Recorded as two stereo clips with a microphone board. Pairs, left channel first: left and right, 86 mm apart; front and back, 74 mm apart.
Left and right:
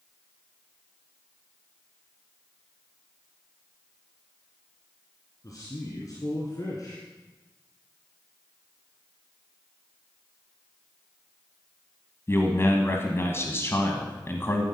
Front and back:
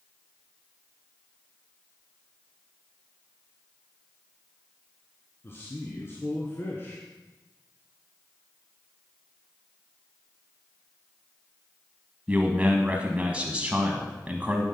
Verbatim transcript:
The sea is full of fish. The old man recognized his child, and Carlos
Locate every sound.
5.4 s a man speaking: 55° left, 2.5 m
12.3 s a man speaking: 120° left, 1.5 m